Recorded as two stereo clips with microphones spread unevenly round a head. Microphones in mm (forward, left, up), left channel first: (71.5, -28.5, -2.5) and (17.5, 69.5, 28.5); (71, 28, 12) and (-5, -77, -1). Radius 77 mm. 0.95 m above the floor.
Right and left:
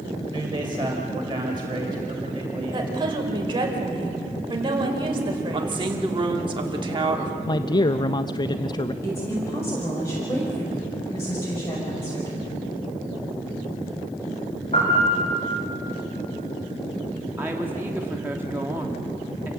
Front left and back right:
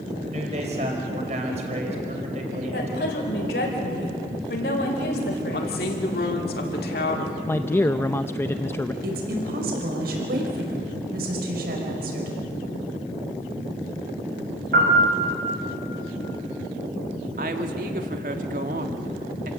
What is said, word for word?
New Day sun poured down its rays perpendicularly. That puzzled me dreadfully, for no one used the phrase. On seeing the ruins of the town... My dear, remonstrated Mister Ra- It's impossible I should wait for you, Missus Touchette answered. I was eager for her to go on.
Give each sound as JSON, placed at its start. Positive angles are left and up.
{"t": 0.2, "sound": "a man speaking", "azimuth_deg": -175, "distance_m": 3.5}
{"t": 2.7, "sound": "a woman speaking", "azimuth_deg": 70, "distance_m": 4.5}
{"t": 5.5, "sound": "a woman speaking", "azimuth_deg": 70, "distance_m": 3.0}
{"t": 7.5, "sound": "a man speaking", "azimuth_deg": -20, "distance_m": 0.6}
{"t": 9.0, "sound": "a woman speaking", "azimuth_deg": -135, "distance_m": 5.5}
{"t": 14.7, "sound": "a piano", "azimuth_deg": -120, "distance_m": 5.0}
{"t": 17.4, "sound": "a woman speaking", "azimuth_deg": -160, "distance_m": 1.6}